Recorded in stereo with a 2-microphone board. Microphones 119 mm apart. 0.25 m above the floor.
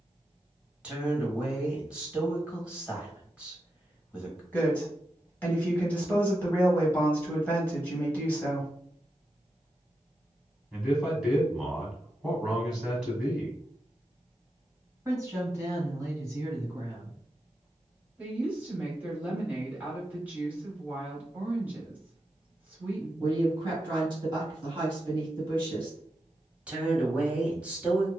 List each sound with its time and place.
0.8 s a woman speaking: 10° right (ahead or behind), 1.1 m
4.5 s a woman speaking: 15° left (ahead or behind), 1.1 m
10.7 s a man speaking: 5° right (ahead or behind), 1.6 m
15.1 s a woman speaking: 25° right (ahead or behind), 1.4 m
18.2 s a woman speaking: 15° right (ahead or behind), 1.2 m
23.2 s a woman speaking: 35° right (ahead or behind), 1.9 m
26.7 s a woman speaking: 10° right (ahead or behind), 1.1 m